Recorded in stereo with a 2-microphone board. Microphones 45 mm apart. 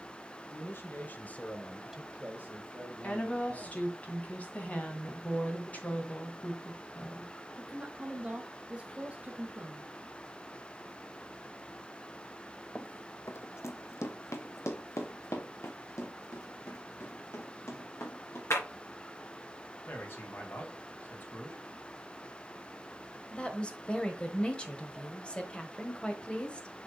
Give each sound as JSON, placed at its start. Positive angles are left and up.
{"t": 0.5, "sound": "a man speaking", "side_deg": 55, "distance_m": 1.8}
{"t": 3.0, "sound": "a woman speaking", "side_deg": 30, "distance_m": 2.0}
{"t": 7.6, "sound": "a woman speaking", "side_deg": -25, "distance_m": 1.3}
{"t": 12.8, "sound": "running footsteps", "side_deg": 35, "distance_m": 0.5}
{"t": 18.5, "sound": "a clap", "side_deg": 65, "distance_m": 3.5}
{"t": 19.9, "sound": "a man speaking", "side_deg": 50, "distance_m": 2.5}
{"t": 23.3, "sound": "a woman speaking", "side_deg": 20, "distance_m": 1.2}